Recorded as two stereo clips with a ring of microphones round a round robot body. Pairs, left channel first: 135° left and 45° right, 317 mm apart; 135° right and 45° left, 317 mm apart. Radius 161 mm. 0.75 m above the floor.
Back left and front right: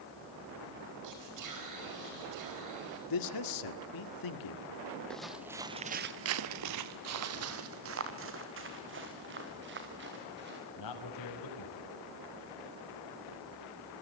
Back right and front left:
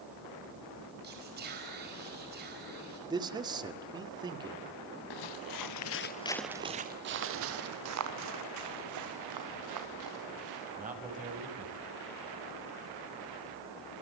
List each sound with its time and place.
1.0 s whispering: 15° right, 5 m
3.1 s a man speaking: 120° left, 1.8 m
5.1 s footsteps: 140° right, 1.7 m; by 10.6 s 15° left, 6 m
10.8 s a man speaking: 110° left, 6 m